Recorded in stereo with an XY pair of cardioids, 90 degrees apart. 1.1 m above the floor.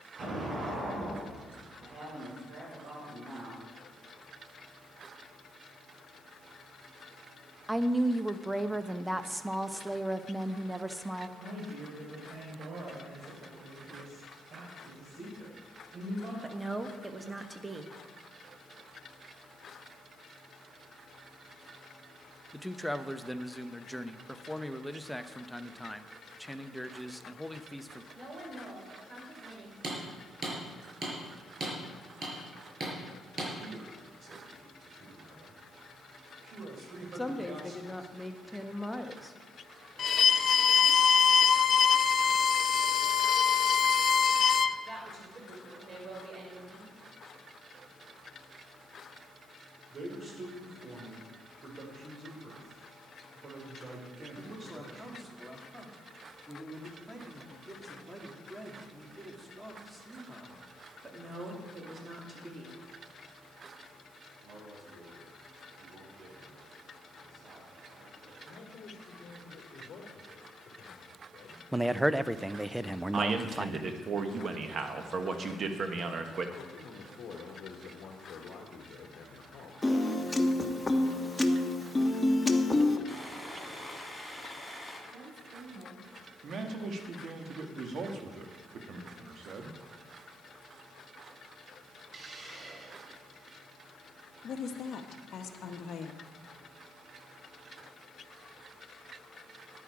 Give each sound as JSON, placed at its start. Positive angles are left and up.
{"t": 0.2, "sound": "an explosion", "azimuth_deg": -60, "distance_m": 5.5}
{"t": 1.8, "sound": "a man speaking", "azimuth_deg": -65, "distance_m": 5.0}
{"t": 7.7, "sound": "a woman speaking", "azimuth_deg": -15, "distance_m": 0.8}
{"t": 11.4, "sound": "a woman speaking", "azimuth_deg": -70, "distance_m": 4.0}
{"t": 16.4, "sound": "a woman speaking", "azimuth_deg": -25, "distance_m": 1.2}
{"t": 22.5, "sound": "a man speaking", "azimuth_deg": -5, "distance_m": 0.8}
{"t": 28.1, "sound": "a woman speaking", "azimuth_deg": -45, "distance_m": 5.0}
{"t": 29.8, "sound": "hammering", "azimuth_deg": -45, "distance_m": 5.5}
{"t": 33.6, "sound": "a man speaking", "azimuth_deg": -55, "distance_m": 4.0}
{"t": 37.1, "sound": "a woman speaking", "azimuth_deg": 5, "distance_m": 1.0}
{"t": 40.0, "sound": "a violin", "azimuth_deg": 50, "distance_m": 0.7}
{"t": 44.9, "sound": "a woman speaking", "azimuth_deg": -55, "distance_m": 5.0}
{"t": 49.9, "sound": "a man speaking", "azimuth_deg": -50, "distance_m": 4.5}
{"t": 54.4, "sound": "a man speaking", "azimuth_deg": -15, "distance_m": 3.0}
{"t": 61.0, "sound": "a woman speaking", "azimuth_deg": -40, "distance_m": 2.5}
{"t": 64.4, "sound": "a man speaking", "azimuth_deg": -40, "distance_m": 6.5}
{"t": 68.4, "sound": "a man speaking", "azimuth_deg": 50, "distance_m": 3.5}
{"t": 71.7, "sound": "a man speaking", "azimuth_deg": -15, "distance_m": 0.6}
{"t": 73.1, "sound": "a man speaking", "azimuth_deg": -60, "distance_m": 1.3}
{"t": 76.5, "sound": "a man speaking", "azimuth_deg": 65, "distance_m": 1.6}
{"t": 79.8, "sound": "a piano", "azimuth_deg": 15, "distance_m": 1.1}
{"t": 83.1, "sound": "sawing", "azimuth_deg": -10, "distance_m": 3.0}
{"t": 85.1, "sound": "a woman speaking", "azimuth_deg": -55, "distance_m": 5.5}
{"t": 86.4, "sound": "a man speaking", "azimuth_deg": -65, "distance_m": 1.6}
{"t": 92.1, "sound": "a hiss", "azimuth_deg": -50, "distance_m": 1.9}
{"t": 94.4, "sound": "a woman speaking", "azimuth_deg": 65, "distance_m": 1.2}